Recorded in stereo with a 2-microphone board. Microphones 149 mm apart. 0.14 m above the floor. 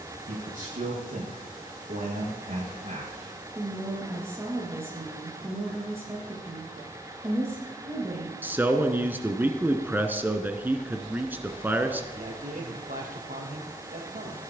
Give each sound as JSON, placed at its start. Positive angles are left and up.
{"t": 0.3, "sound": "a man speaking", "side_deg": -75, "distance_m": 6.0}
{"t": 3.5, "sound": "a woman speaking", "side_deg": -20, "distance_m": 5.5}
{"t": 8.4, "sound": "a man speaking", "side_deg": -15, "distance_m": 1.4}
{"t": 12.1, "sound": "a man speaking", "side_deg": -70, "distance_m": 3.5}